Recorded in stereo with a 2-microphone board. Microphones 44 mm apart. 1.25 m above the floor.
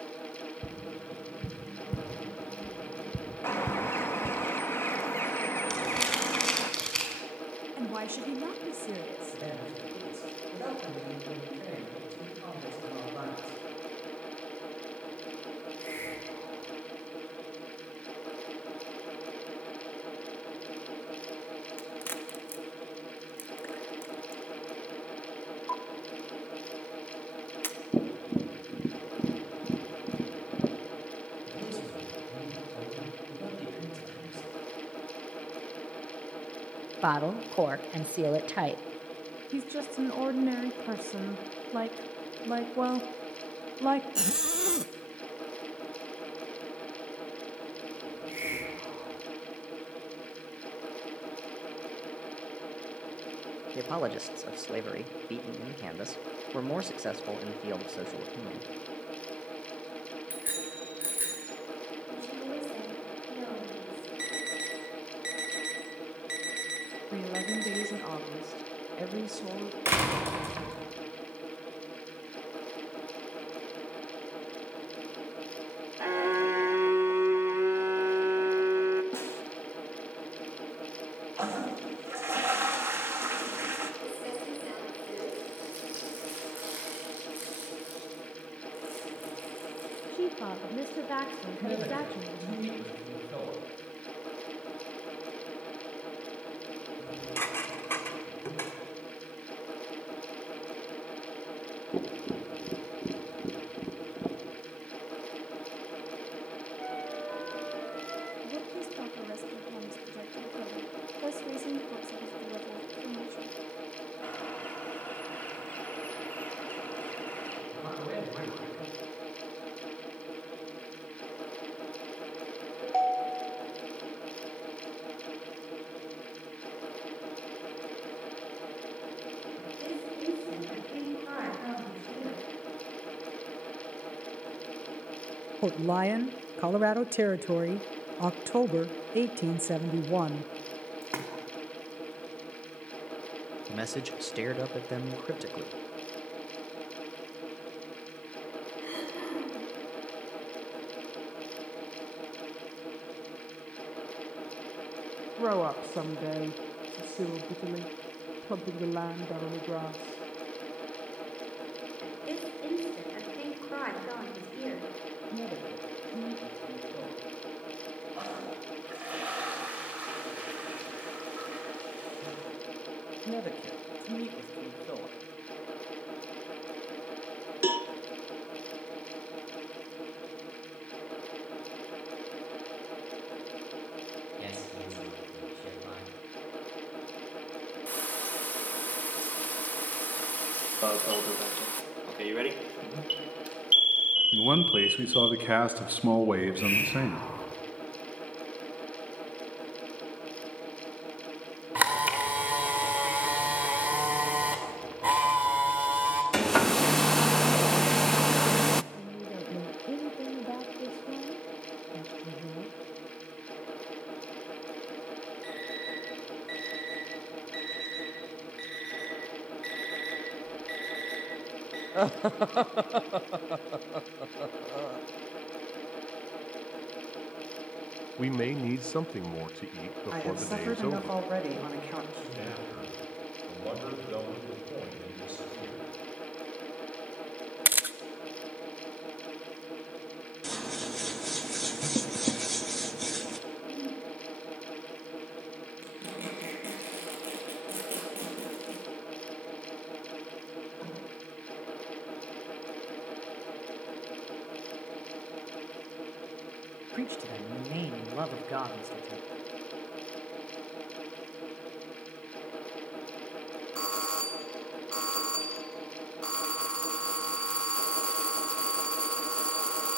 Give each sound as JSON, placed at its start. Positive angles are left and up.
{"t": 0.6, "sound": "tapping", "side_deg": 30, "distance_m": 2.0}
{"t": 3.4, "sound": "a bird", "side_deg": 75, "distance_m": 1.9}
{"t": 5.7, "sound": "crumpling", "side_deg": 15, "distance_m": 4.5}
{"t": 7.8, "sound": "a woman speaking", "side_deg": -65, "distance_m": 1.5}
{"t": 9.3, "sound": "a man speaking", "side_deg": -75, "distance_m": 7.0}
{"t": 15.8, "sound": "a hiss", "side_deg": 70, "distance_m": 3.5}
{"t": 21.8, "sound": "a crack", "side_deg": 60, "distance_m": 1.4}
{"t": 27.9, "sound": "tapping", "side_deg": 35, "distance_m": 1.3}
{"t": 31.5, "sound": "a man speaking", "side_deg": 10, "distance_m": 6.5}
{"t": 37.0, "sound": "a woman speaking", "side_deg": -35, "distance_m": 0.8}
{"t": 39.5, "sound": "a woman speaking", "side_deg": -65, "distance_m": 1.2}
{"t": 44.1, "sound": "a zipper", "side_deg": -15, "distance_m": 0.6}
{"t": 48.1, "sound": "a hiss", "side_deg": -65, "distance_m": 3.5}
{"t": 53.8, "sound": "a man speaking", "side_deg": -20, "distance_m": 0.8}
{"t": 60.3, "sound": "a bicycle bell", "side_deg": -45, "distance_m": 4.0}
{"t": 62.1, "sound": "a woman speaking", "side_deg": -85, "distance_m": 7.0}
{"t": 64.2, "sound": "an alarm", "side_deg": -20, "distance_m": 3.5}
{"t": 67.1, "sound": "a woman speaking", "side_deg": -10, "distance_m": 1.5}
{"t": 69.8, "sound": "a door slam", "side_deg": -80, "distance_m": 5.0}
{"t": 76.0, "sound": "a violin", "side_deg": -85, "distance_m": 1.5}
{"t": 79.1, "sound": "a snare drum", "side_deg": 75, "distance_m": 2.0}
{"t": 81.4, "sound": "a toilet flushing", "side_deg": -80, "distance_m": 2.5}
{"t": 84.0, "sound": "crumpling", "side_deg": -55, "distance_m": 10.0}
{"t": 90.1, "sound": "a woman speaking", "side_deg": 50, "distance_m": 1.0}
{"t": 91.6, "sound": "a man speaking", "side_deg": -45, "distance_m": 7.5}
{"t": 97.0, "sound": "dishes clattering", "side_deg": 65, "distance_m": 2.5}
{"t": 101.9, "sound": "tapping", "side_deg": 45, "distance_m": 2.0}
{"t": 106.8, "sound": "a flute", "side_deg": 20, "distance_m": 2.5}
{"t": 108.4, "sound": "a woman speaking", "side_deg": -75, "distance_m": 1.8}
{"t": 114.2, "sound": "a bird", "side_deg": 55, "distance_m": 4.5}
{"t": 117.7, "sound": "a man speaking", "side_deg": -25, "distance_m": 9.0}
{"t": 122.8, "sound": "a ringtone", "side_deg": -15, "distance_m": 4.5}
{"t": 129.6, "sound": "a woman speaking", "side_deg": -45, "distance_m": 9.5}
{"t": 135.6, "sound": "a woman speaking", "side_deg": -60, "distance_m": 0.5}
{"t": 141.0, "sound": "a splash", "side_deg": -90, "distance_m": 3.0}
{"t": 143.7, "sound": "a man speaking", "side_deg": -5, "distance_m": 0.9}
{"t": 148.8, "sound": "throat clearing", "side_deg": 50, "distance_m": 7.0}
{"t": 155.4, "sound": "a woman speaking", "side_deg": -45, "distance_m": 1.0}
{"t": 162.0, "sound": "a woman speaking", "side_deg": 30, "distance_m": 4.5}
{"t": 165.3, "sound": "a man speaking", "side_deg": 25, "distance_m": 2.5}
{"t": 168.2, "sound": "a toilet flushing", "side_deg": -40, "distance_m": 5.0}
{"t": 173.2, "sound": "a man speaking", "side_deg": 55, "distance_m": 1.9}
{"t": 177.6, "sound": "a cowbell", "side_deg": -65, "distance_m": 0.8}
{"t": 184.4, "sound": "a man speaking", "side_deg": -55, "distance_m": 7.5}
{"t": 187.9, "sound": "frying", "side_deg": 50, "distance_m": 1.6}
{"t": 190.8, "sound": "an alarm", "side_deg": -30, "distance_m": 2.0}
{"t": 194.3, "sound": "a man speaking", "side_deg": -40, "distance_m": 1.5}
{"t": 196.4, "sound": "a hiss", "side_deg": 45, "distance_m": 3.5}
{"t": 201.8, "sound": "a camera shutter", "side_deg": -45, "distance_m": 3.0}
{"t": 206.3, "sound": "a hair dryer", "side_deg": 10, "distance_m": 0.6}
{"t": 208.9, "sound": "a woman speaking", "side_deg": 30, "distance_m": 0.8}
{"t": 215.4, "sound": "an alarm clock", "side_deg": 5, "distance_m": 9.0}
{"t": 221.9, "sound": "laughter", "side_deg": -20, "distance_m": 0.6}
{"t": 228.2, "sound": "a man speaking", "side_deg": 25, "distance_m": 0.6}
{"t": 230.1, "sound": "a woman speaking", "side_deg": -30, "distance_m": 3.0}
{"t": 232.1, "sound": "a man speaking", "side_deg": -40, "distance_m": 7.0}
{"t": 237.7, "sound": "a camera shutter", "side_deg": -55, "distance_m": 0.6}
{"t": 240.4, "sound": "scissors", "side_deg": 5, "distance_m": 1.5}
{"t": 243.5, "sound": "a giggle", "side_deg": 70, "distance_m": 6.0}
{"t": 245.8, "sound": "tearing paper", "side_deg": -60, "distance_m": 5.5}
{"t": 250.8, "sound": "knocking", "side_deg": 15, "distance_m": 9.0}
{"t": 256.9, "sound": "a man speaking", "side_deg": -75, "distance_m": 1.3}
{"t": 263.8, "sound": "a doorbell", "side_deg": 25, "distance_m": 2.5}